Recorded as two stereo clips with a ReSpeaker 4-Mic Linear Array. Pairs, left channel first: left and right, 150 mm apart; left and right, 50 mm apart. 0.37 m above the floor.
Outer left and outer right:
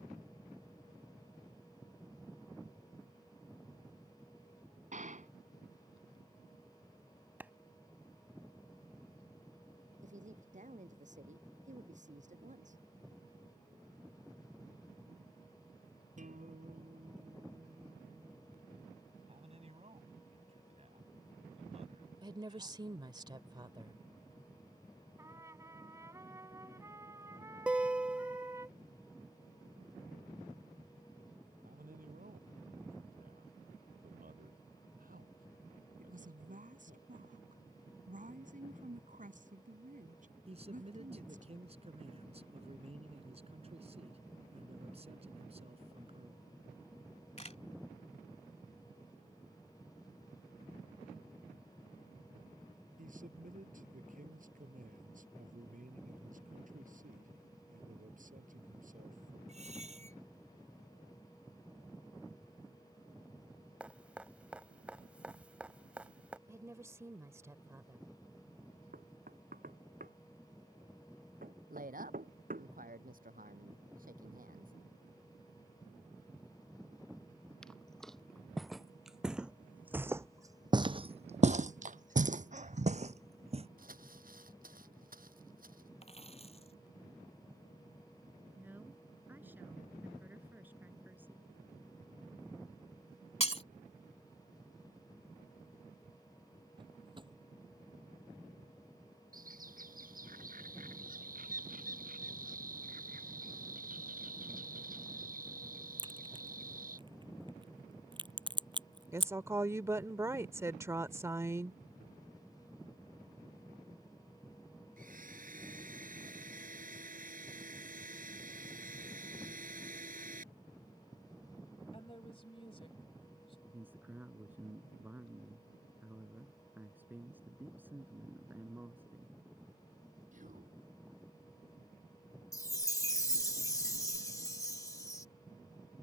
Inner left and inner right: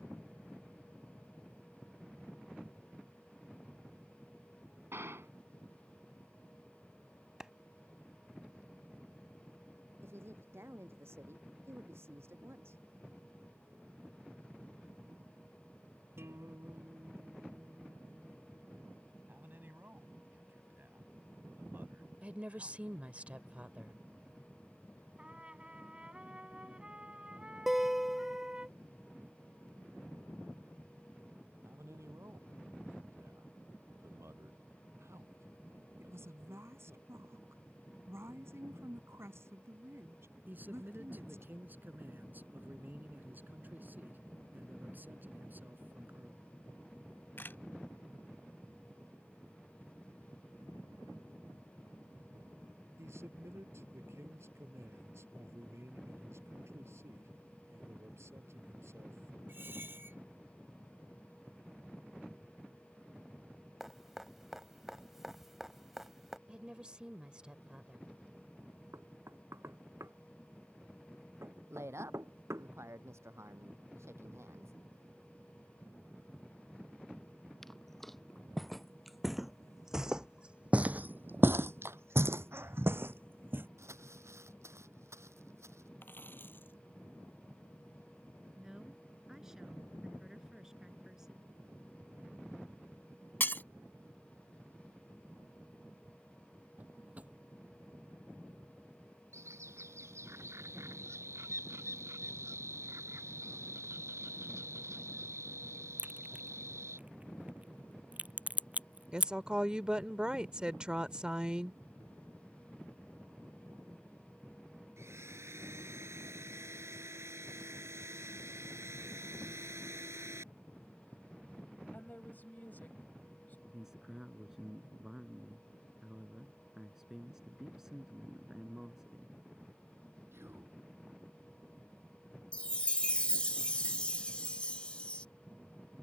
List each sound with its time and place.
4.9 s a gunshot: 60° right (ahead or behind)
7.4 s a clap: 10° right (ahead or behind)
10.0 s a woman speaking: 60° right (ahead or behind)
16.2 s a guitar: 60° right (ahead or behind)
19.3 s a man speaking: 50° right (ahead or behind)
22.2 s a woman speaking: 30° right (ahead or behind)
25.2 s a trumpet: 20° right (ahead or behind)
27.7 s a guitar: 10° right (ahead or behind)
31.6 s a man speaking: 80° right
36.0 s a woman speaking: 70° right (ahead or behind)
40.5 s a man speaking: 45° right (ahead or behind)
47.4 s a camera shutter: 50° left (ahead or behind)
53.0 s a man speaking: 70° right (ahead or behind)
59.5 s a squeak: 50° right (ahead or behind)
63.8 s dripping: 10° right (ahead or behind)
66.5 s a woman speaking: 20° right (ahead or behind)
68.9 s knocking: 85° right
71.7 s a woman speaking: 80° right
77.6 s footsteps: 5° left (ahead or behind); by 83.7 s 45° right (ahead or behind)
83.8 s crumpling: 85° right
86.0 s a dropped coin: 45° left (ahead or behind)
88.6 s a woman speaking: 15° right (ahead or behind)
93.4 s breaking glass: 45° left (ahead or behind)
96.8 s a drawer: 35° right (ahead or behind)
99.3 s a bird: 80° right
106.0 s a crack: 35° right (ahead or behind)
109.1 s a woman speaking: 20° right (ahead or behind)
115.0 s a blender: 80° right
121.9 s a woman speaking: 40° left (ahead or behind)
123.7 s a man speaking: 15° right (ahead or behind)
130.3 s whispering: 65° right (ahead or behind)
132.5 s a chime: 20° left (ahead or behind)